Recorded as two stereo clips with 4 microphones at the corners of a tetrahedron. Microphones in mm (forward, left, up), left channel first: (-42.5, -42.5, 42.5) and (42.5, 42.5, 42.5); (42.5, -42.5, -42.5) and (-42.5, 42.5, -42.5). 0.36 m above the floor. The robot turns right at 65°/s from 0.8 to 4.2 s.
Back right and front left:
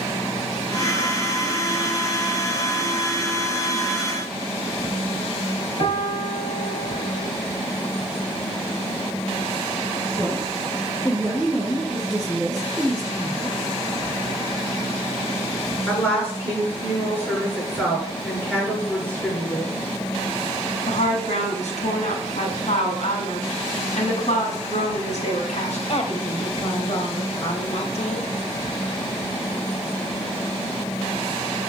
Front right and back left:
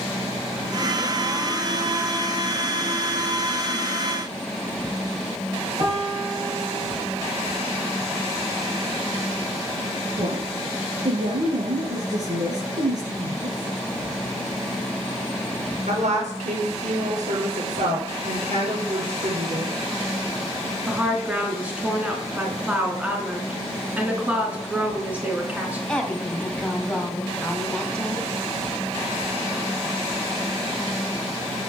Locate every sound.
5.8 s a piano: 175° right, 3 m
10.2 s a woman speaking: 130° left, 5 m
15.9 s a woman speaking: 145° left, 5.5 m
20.9 s a woman speaking: 145° right, 3 m
25.9 s a woman speaking: 125° right, 2.0 m